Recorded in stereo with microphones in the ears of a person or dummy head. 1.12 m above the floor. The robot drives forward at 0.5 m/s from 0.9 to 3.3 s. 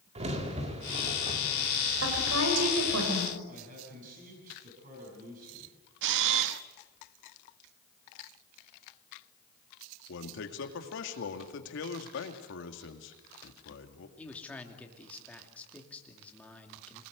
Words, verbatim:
Kakakanji One. I have conceived the part of Lucy. One takes up a fresh loan at the Taylor's Bank, for instance, replied Hope. He was trying to get these facts fixed in his mind and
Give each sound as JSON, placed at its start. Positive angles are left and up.
{"t": 0.1, "sound": "a crack", "side_deg": -30, "distance_m": 2.0}
{"t": 2.0, "sound": "a woman speaking", "side_deg": -80, "distance_m": 6.0}
{"t": 3.5, "sound": "a man speaking", "side_deg": -45, "distance_m": 8.0}
{"t": 6.0, "sound": "a camera shutter", "side_deg": -60, "distance_m": 0.8}
{"t": 10.1, "sound": "a man speaking", "side_deg": 65, "distance_m": 2.5}
{"t": 14.2, "sound": "a man speaking", "side_deg": 10, "distance_m": 2.5}